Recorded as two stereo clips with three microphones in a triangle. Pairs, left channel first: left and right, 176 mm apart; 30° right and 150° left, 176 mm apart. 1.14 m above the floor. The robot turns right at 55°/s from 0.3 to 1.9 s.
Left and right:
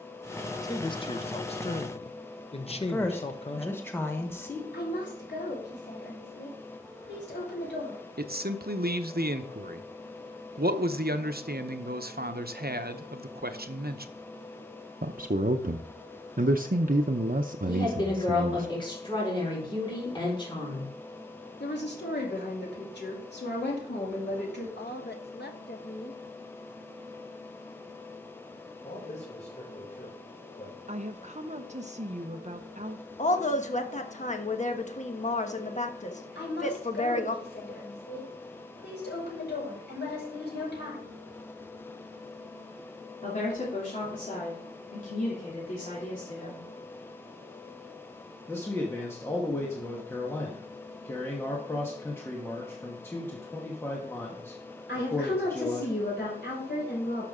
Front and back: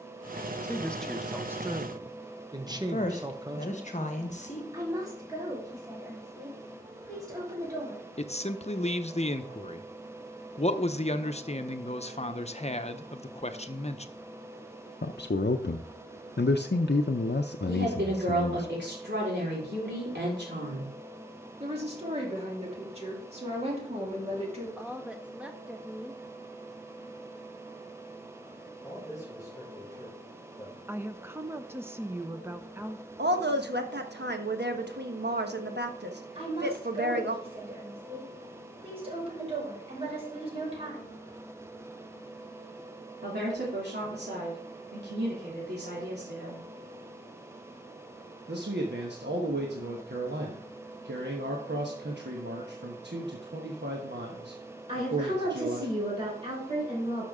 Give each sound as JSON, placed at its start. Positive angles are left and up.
{"t": 0.6, "sound": "a man speaking", "azimuth_deg": 30, "distance_m": 0.8}
{"t": 2.7, "sound": "a woman speaking", "azimuth_deg": 10, "distance_m": 1.1}
{"t": 4.7, "sound": "a woman speaking", "azimuth_deg": 80, "distance_m": 3.5}
{"t": 8.2, "sound": "a man speaking", "azimuth_deg": -80, "distance_m": 0.7}
{"t": 15.0, "sound": "a man speaking", "azimuth_deg": -50, "distance_m": 0.5}
{"t": 17.7, "sound": "a woman speaking", "azimuth_deg": 155, "distance_m": 4.0}
{"t": 21.6, "sound": "a woman speaking", "azimuth_deg": 95, "distance_m": 3.0}
{"t": 24.8, "sound": "a woman speaking", "azimuth_deg": 65, "distance_m": 1.3}
{"t": 28.8, "sound": "a man speaking", "azimuth_deg": 40, "distance_m": 5.5}
{"t": 30.9, "sound": "a woman speaking", "azimuth_deg": -135, "distance_m": 0.6}
{"t": 33.2, "sound": "a woman speaking", "azimuth_deg": 135, "distance_m": 1.1}
{"t": 36.4, "sound": "a woman speaking", "azimuth_deg": 95, "distance_m": 6.0}
{"t": 43.2, "sound": "a woman speaking", "azimuth_deg": 130, "distance_m": 2.5}
{"t": 48.5, "sound": "a man speaking", "azimuth_deg": 165, "distance_m": 1.2}
{"t": 54.9, "sound": "a woman speaking", "azimuth_deg": 90, "distance_m": 4.0}